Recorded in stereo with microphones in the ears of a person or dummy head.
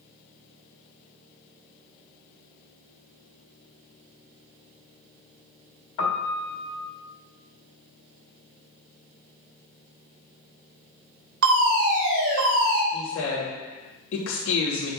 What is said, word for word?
He said, "Excuse me."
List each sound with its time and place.
6.0 s a piano: 65° left (ahead or behind), 3 m
11.4 s a fire alarm: 70° right (ahead or behind), 3 m
12.9 s a woman speaking: 70° left (ahead or behind), 3.5 m